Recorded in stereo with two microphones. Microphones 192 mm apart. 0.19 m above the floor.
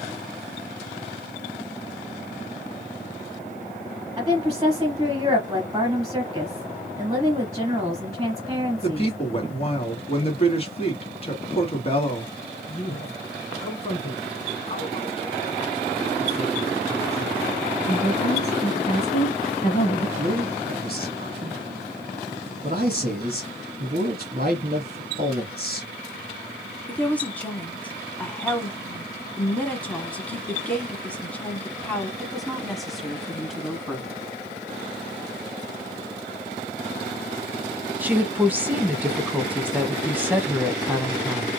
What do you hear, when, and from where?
4.2 s a woman speaking: 20° right (ahead or behind), 1.4 m
8.8 s a woman speaking: 30° left (ahead or behind), 2 m
12.7 s a man speaking: 30° left (ahead or behind), 1.5 m
17.9 s a woman speaking: 35° left (ahead or behind), 1.3 m
20.2 s a man speaking: 45° right (ahead or behind), 1.9 m
26.9 s a woman speaking: 10° left (ahead or behind), 1.4 m
32.2 s a woman speaking: centre (ahead or behind), 1.2 m
38.0 s a woman speaking: 10° right (ahead or behind), 1.1 m